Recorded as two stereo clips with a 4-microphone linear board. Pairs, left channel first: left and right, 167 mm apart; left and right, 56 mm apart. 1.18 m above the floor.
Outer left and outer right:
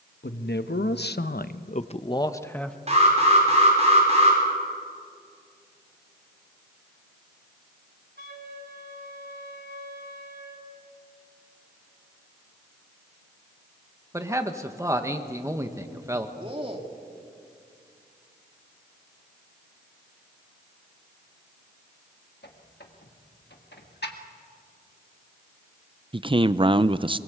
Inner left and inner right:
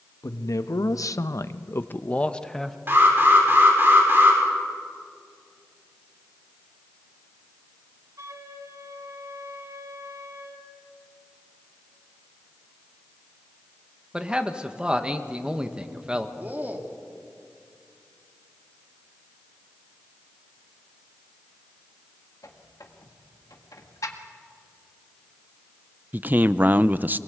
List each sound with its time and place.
0.2 s a man speaking: 80° left, 1.2 m; by 2.8 s 5° left (ahead or behind), 1.0 m
2.9 s an alarm: 40° right (ahead or behind), 6.5 m
8.2 s a flute: 75° right (ahead or behind), 2.5 m
14.1 s a man speaking: 20° right (ahead or behind), 1.4 m
16.4 s a man speaking: 30° right (ahead or behind), 2.5 m
22.4 s a squeak: 85° left, 1.6 m
26.1 s a man speaking: 30° right (ahead or behind), 0.6 m